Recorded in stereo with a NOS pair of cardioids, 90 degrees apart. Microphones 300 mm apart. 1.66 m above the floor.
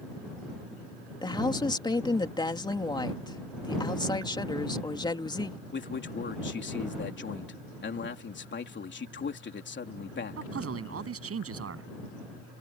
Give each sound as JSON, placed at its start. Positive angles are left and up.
{"t": 1.2, "sound": "a woman speaking", "azimuth_deg": 15}
{"t": 5.7, "sound": "a man speaking", "azimuth_deg": 40}
{"t": 10.4, "sound": "a man speaking", "azimuth_deg": -50}